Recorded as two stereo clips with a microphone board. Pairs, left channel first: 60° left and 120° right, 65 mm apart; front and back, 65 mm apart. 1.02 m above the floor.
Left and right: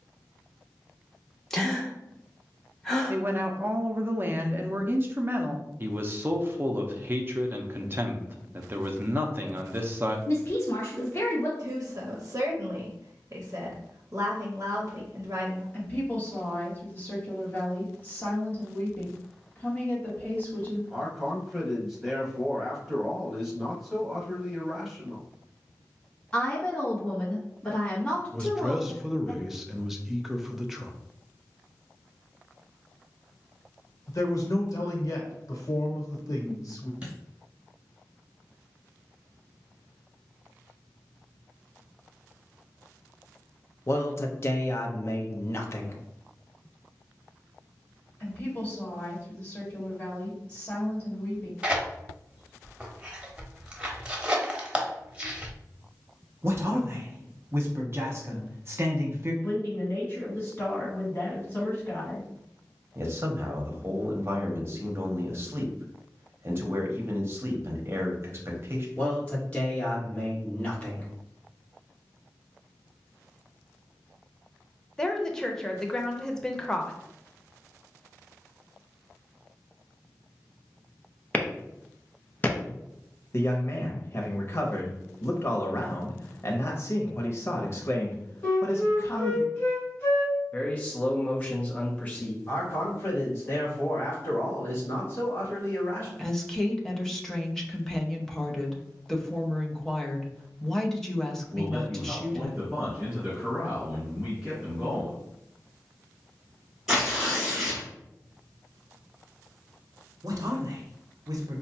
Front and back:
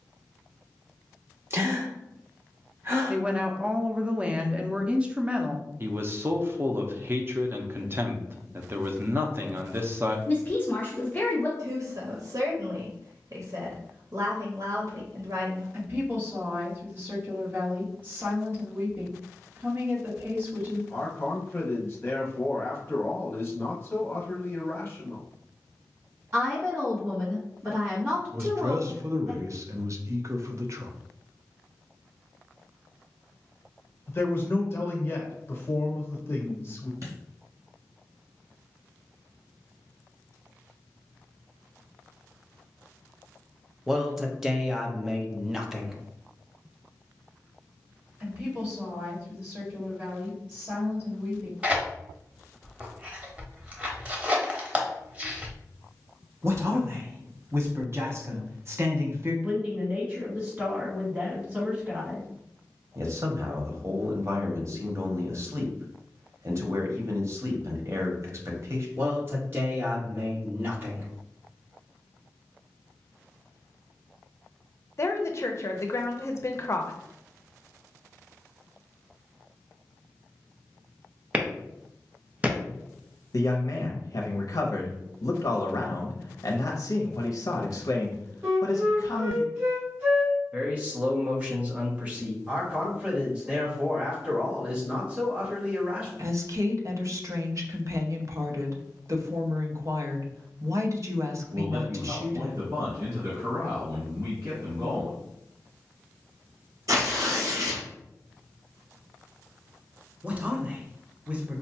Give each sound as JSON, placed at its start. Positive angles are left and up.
{"t": 1.5, "sound": "a gasp", "azimuth_deg": 140, "distance_m": 0.9}
{"t": 3.1, "sound": "a woman speaking", "azimuth_deg": -125, "distance_m": 0.5}
{"t": 5.8, "sound": "a man speaking", "azimuth_deg": -155, "distance_m": 0.6}
{"t": 10.3, "sound": "a woman speaking", "azimuth_deg": 45, "distance_m": 0.7}
{"t": 11.6, "sound": "a woman speaking", "azimuth_deg": -165, "distance_m": 0.8}
{"t": 15.7, "sound": "a woman speaking", "azimuth_deg": 120, "distance_m": 1.4}
{"t": 20.9, "sound": "a man speaking", "azimuth_deg": -35, "distance_m": 0.9}
{"t": 26.3, "sound": "a woman speaking", "azimuth_deg": 130, "distance_m": 1.1}
{"t": 28.3, "sound": "a man speaking", "azimuth_deg": 150, "distance_m": 0.5}
{"t": 34.1, "sound": "a man speaking", "azimuth_deg": 45, "distance_m": 1.0}
{"t": 37.0, "sound": "a dropped coin", "azimuth_deg": 175, "distance_m": 1.6}
{"t": 43.9, "sound": "a man speaking", "azimuth_deg": 95, "distance_m": 0.7}
{"t": 48.2, "sound": "a woman speaking", "azimuth_deg": 120, "distance_m": 2.0}
{"t": 51.6, "sound": "tearing paper", "azimuth_deg": -155, "distance_m": 0.8}
{"t": 56.4, "sound": "a man speaking", "azimuth_deg": -155, "distance_m": 1.0}
{"t": 59.4, "sound": "a man speaking", "azimuth_deg": 110, "distance_m": 1.9}
{"t": 63.0, "sound": "a man speaking", "azimuth_deg": -160, "distance_m": 0.9}
{"t": 69.0, "sound": "a man speaking", "azimuth_deg": 125, "distance_m": 1.6}
{"t": 75.0, "sound": "a woman speaking", "azimuth_deg": -15, "distance_m": 0.5}
{"t": 81.3, "sound": "a clap", "azimuth_deg": 115, "distance_m": 0.8}
{"t": 83.3, "sound": "a man speaking", "azimuth_deg": 15, "distance_m": 0.7}
{"t": 88.4, "sound": "a flute", "azimuth_deg": 120, "distance_m": 1.6}
{"t": 90.5, "sound": "a man speaking", "azimuth_deg": 115, "distance_m": 0.9}
{"t": 92.5, "sound": "a man speaking", "azimuth_deg": 110, "distance_m": 1.5}
{"t": 96.2, "sound": "a woman speaking", "azimuth_deg": 140, "distance_m": 0.7}
{"t": 101.5, "sound": "a man speaking", "azimuth_deg": 170, "distance_m": 1.8}
{"t": 106.9, "sound": "tearing paper", "azimuth_deg": 155, "distance_m": 2.0}
{"t": 110.2, "sound": "a man speaking", "azimuth_deg": -115, "distance_m": 0.7}